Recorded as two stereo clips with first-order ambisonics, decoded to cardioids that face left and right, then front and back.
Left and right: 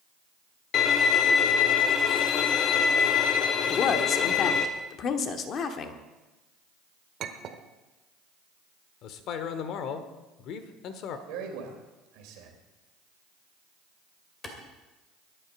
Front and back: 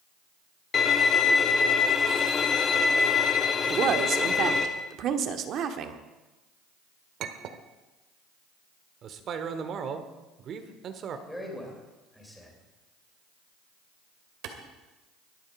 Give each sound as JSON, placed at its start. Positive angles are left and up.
{"t": 0.7, "sound": "a violin", "azimuth_deg": 55, "distance_m": 1.0}
{"t": 3.7, "sound": "a woman speaking", "azimuth_deg": 140, "distance_m": 1.1}
{"t": 7.2, "sound": "a clink", "azimuth_deg": -140, "distance_m": 1.1}
{"t": 9.0, "sound": "a man speaking", "azimuth_deg": 125, "distance_m": 1.2}
{"t": 11.3, "sound": "a man speaking", "azimuth_deg": -90, "distance_m": 3.0}
{"t": 14.4, "sound": "a clap", "azimuth_deg": 160, "distance_m": 2.5}